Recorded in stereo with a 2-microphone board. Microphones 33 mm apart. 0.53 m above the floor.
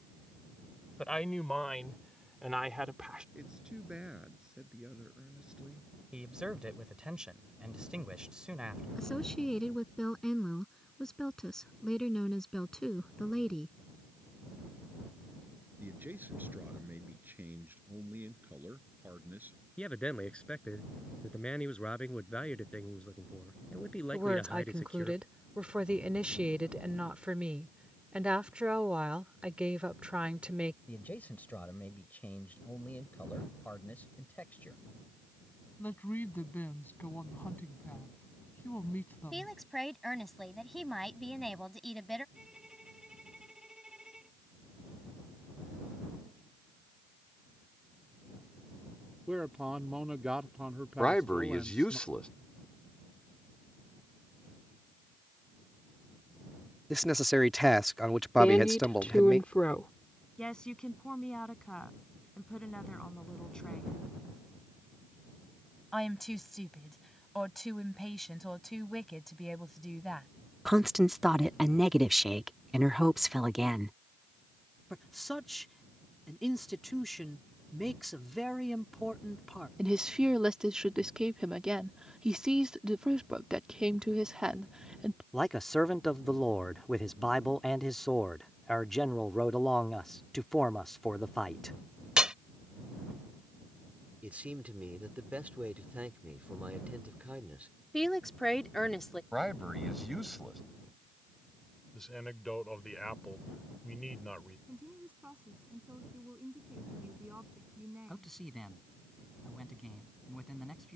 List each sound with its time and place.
1.0 s a woman speaking: 25° left (ahead or behind); by 3.2 s 30° right (ahead or behind)
3.4 s a woman speaking: 25° right (ahead or behind)
6.1 s a man speaking: 25° right (ahead or behind)
8.9 s a woman speaking: 15° left (ahead or behind)
15.8 s a man speaking: 80° right
19.8 s a man speaking: 30° left (ahead or behind)
24.1 s a woman speaking: 35° right (ahead or behind)
30.9 s a man speaking: 65° left (ahead or behind)
35.8 s a woman speaking: 75° left (ahead or behind)
39.3 s a woman speaking: 5° left (ahead or behind)
42.4 s a violin: 20° right (ahead or behind)
49.3 s a man speaking: 20° right (ahead or behind)
51.0 s a man speaking: 30° left (ahead or behind)
56.9 s a man speaking: centre (ahead or behind)
58.4 s a woman speaking: 45° left (ahead or behind)
60.4 s a woman speaking: 20° left (ahead or behind)
65.9 s a woman speaking: 5° left (ahead or behind)
70.7 s a woman speaking: 5° right (ahead or behind)
74.9 s a man speaking: 5° left (ahead or behind)
79.8 s a woman speaking: 20° right (ahead or behind)
85.3 s a man speaking: 10° left (ahead or behind)
92.2 s hammering: 25° right (ahead or behind)
94.2 s a man speaking: 50° right (ahead or behind)
97.9 s a woman speaking: 10° left (ahead or behind)
99.3 s a man speaking: centre (ahead or behind)
101.9 s a man speaking: 15° left (ahead or behind)
104.7 s a woman speaking: 55° right (ahead or behind)
108.1 s a man speaking: 10° left (ahead or behind)